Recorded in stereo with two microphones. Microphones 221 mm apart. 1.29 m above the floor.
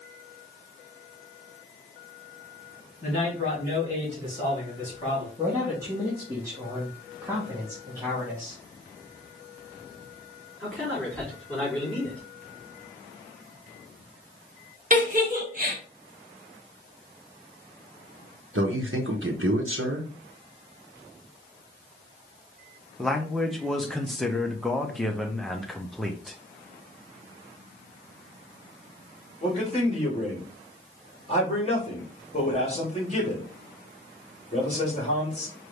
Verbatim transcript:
The night brought no aid to the solving of this problem. Write out a two-minute speech on confidence and cowardice. How can I repent when I really mean it? Don't you think we could do it, sir? Language was considered God-given and complete. What good thing do you bring? I bring nothing, but would have something given. Brother says to Hans,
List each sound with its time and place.
3.0 s a man speaking: 35° left (ahead or behind), 3 m
5.4 s a man speaking: 15° right (ahead or behind), 1.5 m
10.6 s a man speaking: 5° left (ahead or behind), 3.5 m
14.9 s a giggle: 40° right (ahead or behind), 1.1 m
18.6 s a man speaking: 70° right (ahead or behind), 1.0 m
23.0 s a man speaking: centre (ahead or behind), 0.7 m
29.4 s a man speaking: 30° left (ahead or behind), 1.9 m